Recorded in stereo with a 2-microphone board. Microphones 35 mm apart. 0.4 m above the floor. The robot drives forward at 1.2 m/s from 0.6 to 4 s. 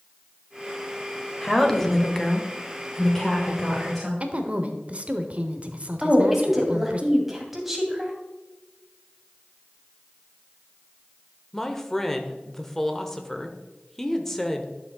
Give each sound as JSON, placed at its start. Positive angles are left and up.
{"t": 1.4, "sound": "a woman speaking", "side_deg": 5, "distance_m": 1.7}
{"t": 4.2, "sound": "a woman speaking", "side_deg": -40, "distance_m": 1.1}
{"t": 6.0, "sound": "a woman speaking", "side_deg": -5, "distance_m": 2.5}
{"t": 11.5, "sound": "a man speaking", "side_deg": 10, "distance_m": 1.1}